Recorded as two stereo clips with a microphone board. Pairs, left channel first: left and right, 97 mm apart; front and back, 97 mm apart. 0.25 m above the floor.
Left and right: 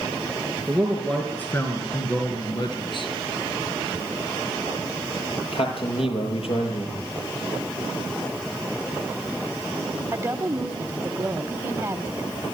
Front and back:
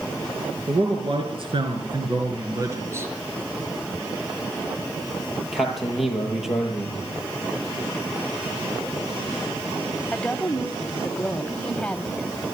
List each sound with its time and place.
0.7 s a man speaking: 175° right, 3.5 m; by 3.1 s 115° left, 3.5 m
5.5 s a man speaking: 95° left, 5 m
10.1 s a woman speaking: 70° right, 1.1 m